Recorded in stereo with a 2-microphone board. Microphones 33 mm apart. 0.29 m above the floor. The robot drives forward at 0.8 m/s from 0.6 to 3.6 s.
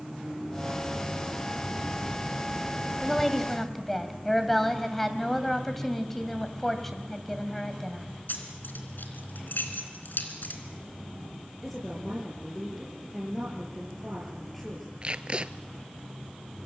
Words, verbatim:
When the ladies went up to bed, Arabella had had no other opportunity than what fortune had given her at dinner. Isabel might have believed it and not have been far from the truth.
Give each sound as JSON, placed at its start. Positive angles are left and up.
{"t": 3.0, "sound": "a woman speaking", "side_deg": 5, "distance_m": 1.7}
{"t": 8.3, "sound": "keys jangling", "side_deg": 70, "distance_m": 3.0}
{"t": 11.6, "sound": "a woman speaking", "side_deg": 0, "distance_m": 5.5}
{"t": 15.0, "sound": "tape being pulled", "side_deg": -30, "distance_m": 0.8}